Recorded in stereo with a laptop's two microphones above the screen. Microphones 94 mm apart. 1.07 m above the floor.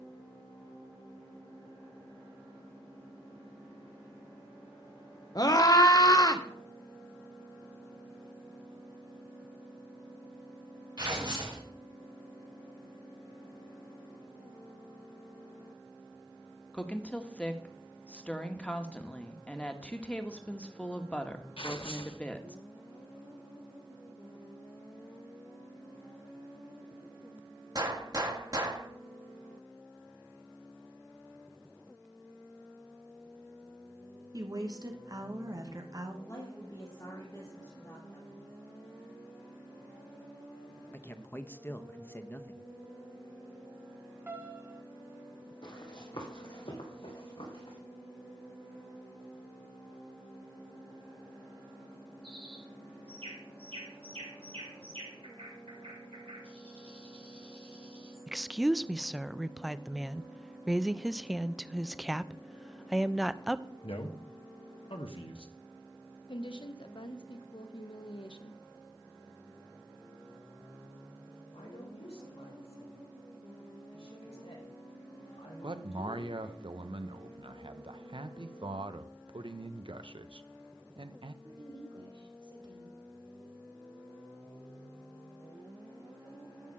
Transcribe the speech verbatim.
¡Ah! Cook until thick, stirring constantly, and add two tablespoons full of butter, broken into bits. He wasted hour after hour. Life would be a sorry business without them. I kept quite still and said nothing. "Excuse me, sir," replied the man, raising his hand to his cap. "I am not up..." "No, I refuse." Conditions of unspeakable humiliation. "Why don't you supply the scene?" He shook his head. But Marya Philimonovna had the happy thought of putting in gushes and acting in English.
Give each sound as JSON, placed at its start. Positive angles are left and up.
{"t": 5.3, "sound": "a scream", "side_deg": 40, "distance_m": 1.0}
{"t": 11.0, "sound": "tearing paper", "side_deg": -50, "distance_m": 2.5}
{"t": 16.7, "sound": "a woman speaking", "side_deg": 10, "distance_m": 1.3}
{"t": 21.6, "sound": "tearing paper", "side_deg": 65, "distance_m": 1.2}
{"t": 27.8, "sound": "a gunshot", "side_deg": -40, "distance_m": 1.5}
{"t": 34.3, "sound": "a woman speaking", "side_deg": -40, "distance_m": 1.1}
{"t": 36.2, "sound": "a woman speaking", "side_deg": 40, "distance_m": 2.0}
{"t": 40.9, "sound": "a man speaking", "side_deg": 20, "distance_m": 0.9}
{"t": 44.3, "sound": "a piano", "side_deg": -20, "distance_m": 1.4}
{"t": 45.6, "sound": "running footsteps", "side_deg": 55, "distance_m": 2.0}
{"t": 52.2, "sound": "a bird", "side_deg": -80, "distance_m": 2.0}
{"t": 58.3, "sound": "a woman speaking", "side_deg": -5, "distance_m": 0.5}
{"t": 63.8, "sound": "a man speaking", "side_deg": 70, "distance_m": 1.1}
{"t": 66.3, "sound": "a woman speaking", "side_deg": 60, "distance_m": 0.8}
{"t": 71.5, "sound": "a woman speaking", "side_deg": 80, "distance_m": 4.5}
{"t": 75.6, "sound": "a man speaking", "side_deg": -60, "distance_m": 0.7}
{"t": 81.4, "sound": "a woman speaking", "side_deg": -60, "distance_m": 3.0}